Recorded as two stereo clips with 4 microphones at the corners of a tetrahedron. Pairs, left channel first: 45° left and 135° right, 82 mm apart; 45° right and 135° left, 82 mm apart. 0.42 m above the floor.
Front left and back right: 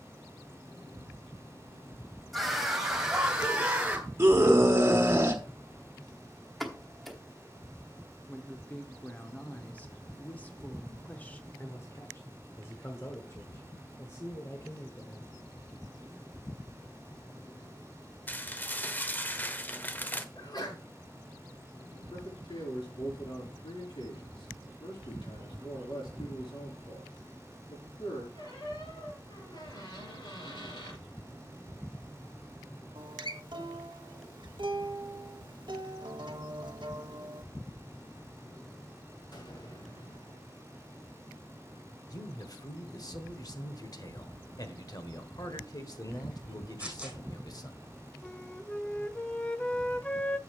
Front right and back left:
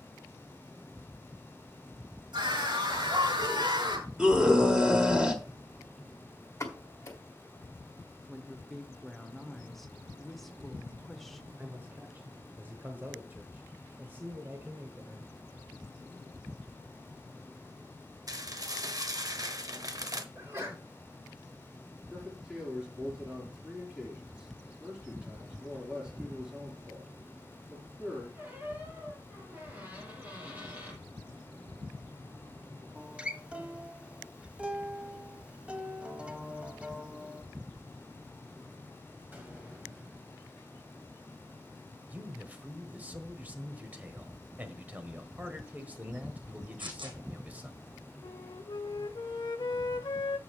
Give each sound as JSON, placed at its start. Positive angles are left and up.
{"t": 2.3, "sound": "a scream", "azimuth_deg": 135, "distance_m": 2.5}
{"t": 4.2, "sound": "a scream", "azimuth_deg": -155, "distance_m": 1.5}
{"t": 6.6, "sound": "a pop", "azimuth_deg": -45, "distance_m": 1.4}
{"t": 8.3, "sound": "a woman speaking", "azimuth_deg": 40, "distance_m": 0.8}
{"t": 11.6, "sound": "a man speaking", "azimuth_deg": 80, "distance_m": 1.2}
{"t": 18.3, "sound": "dishes clattering", "azimuth_deg": 110, "distance_m": 0.8}
{"t": 20.4, "sound": "a sneeze", "azimuth_deg": 80, "distance_m": 6.5}
{"t": 22.1, "sound": "a man speaking", "azimuth_deg": 55, "distance_m": 5.5}
{"t": 28.3, "sound": "a squeak", "azimuth_deg": 70, "distance_m": 5.0}
{"t": 33.0, "sound": "a guitar", "azimuth_deg": -150, "distance_m": 0.9}
{"t": 39.3, "sound": "an explosion", "azimuth_deg": 65, "distance_m": 1.7}
{"t": 42.1, "sound": "a man speaking", "azimuth_deg": 70, "distance_m": 1.3}
{"t": 46.8, "sound": "tearing paper", "azimuth_deg": 145, "distance_m": 4.5}
{"t": 48.2, "sound": "a flute", "azimuth_deg": -30, "distance_m": 0.5}